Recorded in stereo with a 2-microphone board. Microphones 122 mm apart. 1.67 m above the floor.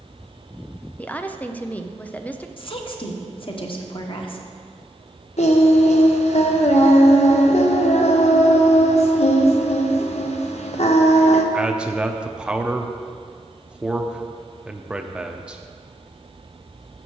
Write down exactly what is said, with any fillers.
The oddest thing to me was that Mister Sixty, said Gypsy Porterhouse. Add to that the powder, pork, and bread bags.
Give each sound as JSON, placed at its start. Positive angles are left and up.
{"t": 1.0, "sound": "a woman speaking", "side_deg": 10, "distance_m": 0.6}
{"t": 2.6, "sound": "a woman speaking", "side_deg": 45, "distance_m": 1.2}
{"t": 5.4, "sound": "singing", "side_deg": 65, "distance_m": 0.8}
{"t": 11.5, "sound": "a man speaking", "side_deg": -10, "distance_m": 0.7}